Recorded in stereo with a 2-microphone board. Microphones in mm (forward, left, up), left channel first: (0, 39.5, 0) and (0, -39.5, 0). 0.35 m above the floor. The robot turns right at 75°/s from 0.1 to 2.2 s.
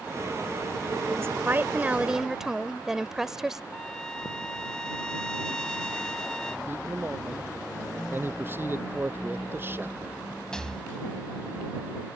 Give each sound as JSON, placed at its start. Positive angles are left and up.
{"t": 1.1, "sound": "a woman speaking", "azimuth_deg": -95}
{"t": 3.7, "sound": "a trumpet", "side_deg": 10}
{"t": 6.7, "sound": "a man speaking", "side_deg": -30}
{"t": 10.5, "sound": "a rattle", "side_deg": 10}